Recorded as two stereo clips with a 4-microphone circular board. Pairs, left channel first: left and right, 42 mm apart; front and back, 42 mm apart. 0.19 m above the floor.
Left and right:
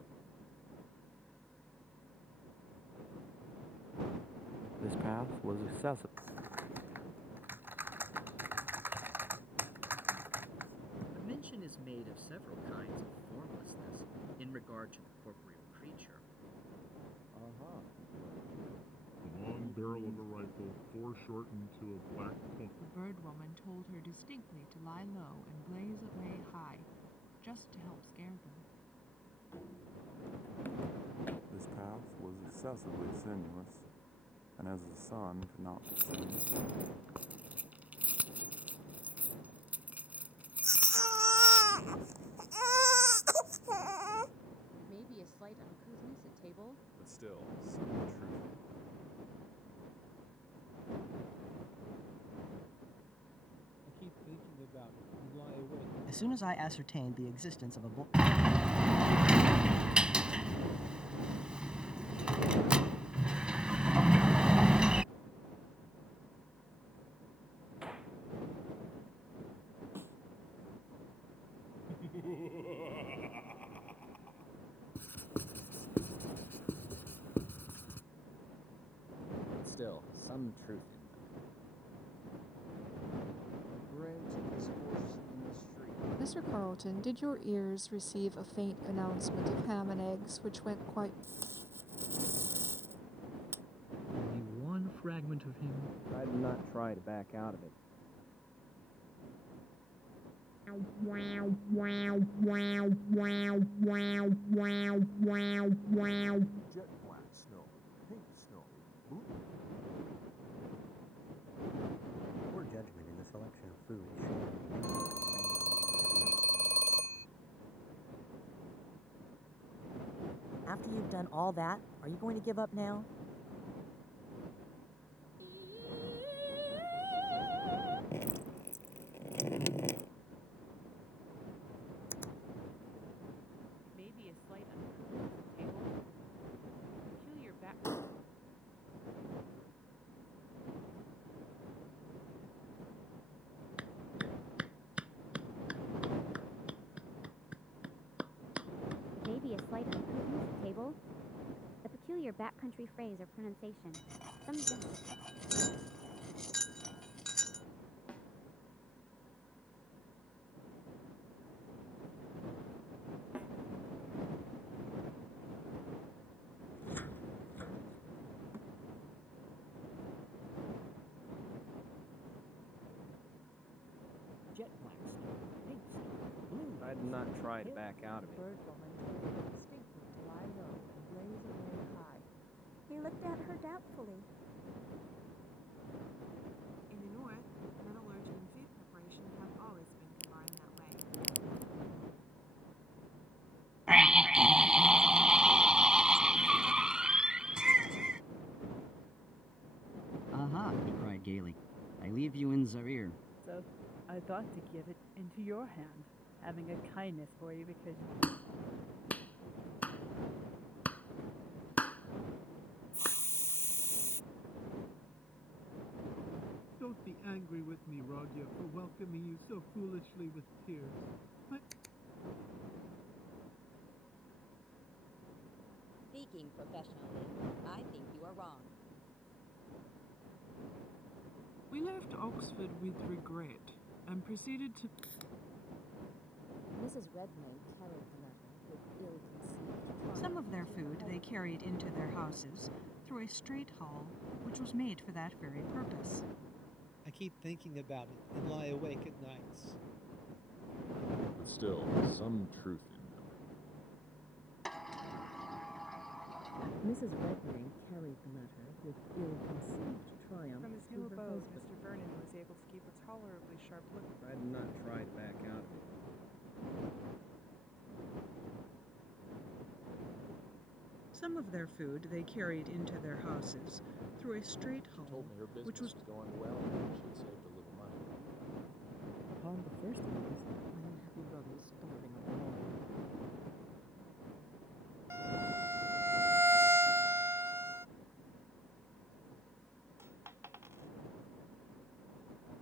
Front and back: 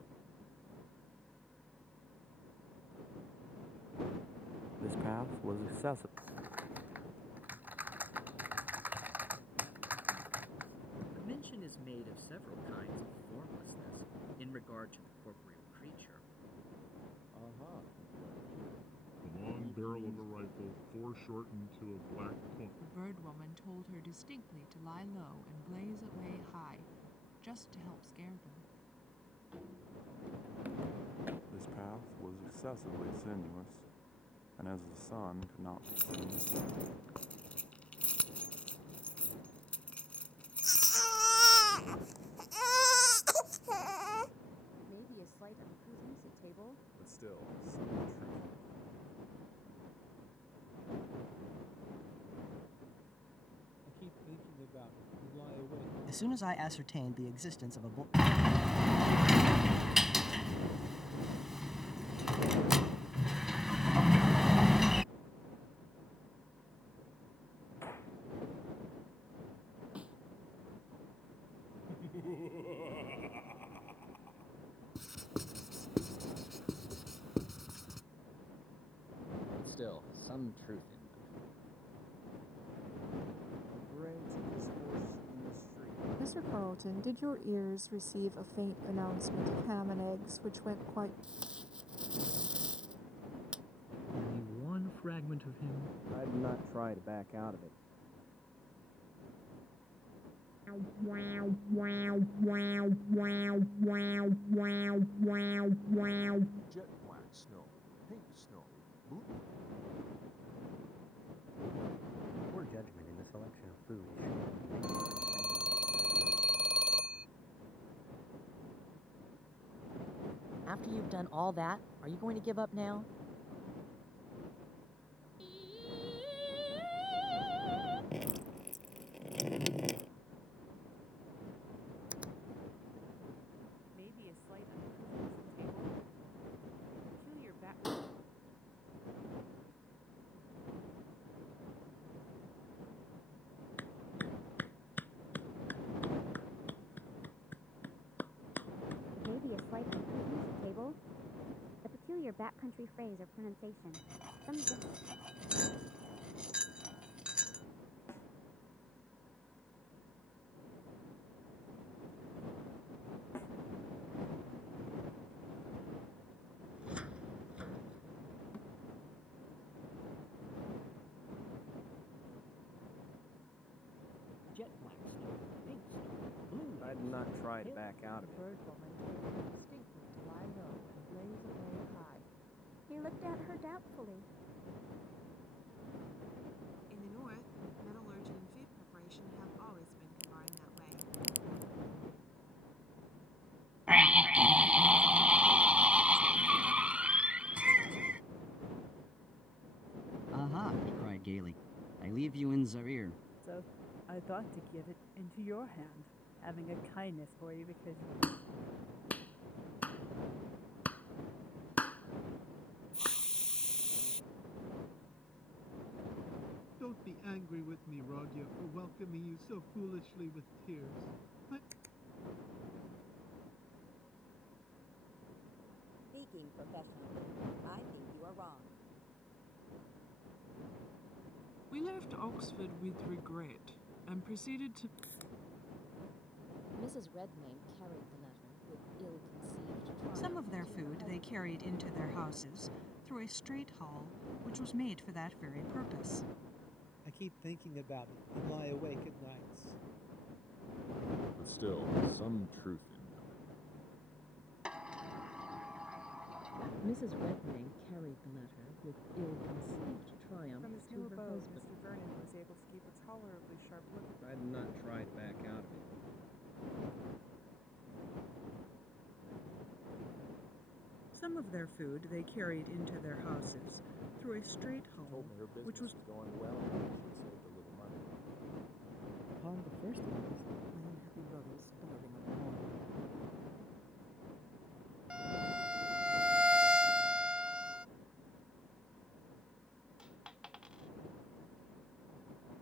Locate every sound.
4.8 s a man speaking: 140° right
6.2 s typing on a keyboard: 130° right
11.1 s a man speaking: 40° right
17.3 s a man speaking: 100° right
19.2 s a man speaking: 75° left
22.8 s a woman speaking: 110° left
29.5 s running footsteps: 120° left; by 31.4 s 140° left
31.5 s a man speaking: 70° right
35.4 s keys jangling: 50° right
40.6 s a baby crying: 90° right
44.8 s a woman speaking: 20° right
47.0 s a man speaking: 5° right
53.9 s a man speaking: 45° left
56.1 s a man speaking: 80° left
58.1 s a sliding door: 110° right
67.8 s a gunshot: 15° right
70.0 s a snare drum: 115° right
71.9 s laughter: 40° left
75.0 s writing: 100° left
79.6 s a man speaking: 55° left
83.7 s a man speaking: 160° left
86.2 s a woman speaking: straight behind
91.2 s tape being pulled: 110° right
94.1 s a man speaking: 35° right
96.1 s a man speaking: 150° left
100.7 s an alarm: 175° left
106.7 s a man speaking: 90° left
109.3 s a thud: 20° right
112.5 s a man speaking: 55° left
114.8 s a phone ringing: 115° left
120.7 s a man speaking: 120° left
125.4 s singing: 100° right
128.1 s dripping: 85° left
132.1 s a finger snap: 120° left
133.8 s a woman speaking: 150° right
137.8 s a door slam: 95° left
143.8 s a clap: 30° right
149.2 s a woman speaking: straight behind
153.9 s cutlery clinking: 155° left
158.1 s a snare drum: 30° left
163.3 s a snare drum: 30° right
166.7 s a cupboard door: 120° left
168.5 s a thud: 60° right
174.6 s a man speaking: 55° right
176.8 s a man speaking: 15° right
178.2 s a woman speaking: 50° left
182.9 s a woman speaking: 125° right
186.9 s a woman speaking: 85° right
190.2 s a crack: 140° left
193.9 s a scream: 145° right
200.3 s a man speaking: 115° left
203.4 s a woman speaking: 35° right
208.2 s a clap: 45° left
212.9 s a hiss: 75° left
216.8 s a man speaking: 65° left
221.7 s a finger snap: 175° left
226.1 s a woman speaking: 170° left
231.7 s a woman speaking: 65° left
235.0 s a pop: 35° left
236.8 s a woman speaking: 95° left
240.2 s a woman speaking: 70° left
247.1 s a man speaking: 5° right
251.4 s a man speaking: 45° left
254.7 s a sliding door: 165° left
256.8 s a woman speaking: 70° left
260.6 s a woman speaking: 15° left
264.2 s a man speaking: 65° left
271.1 s a woman speaking: 25° right
274.9 s a man speaking: 15° right
279.3 s a man speaking: 125° right
280.7 s a man speaking: 150° right
285.1 s a violin: 110° right
290.0 s a dropped coin: 105° right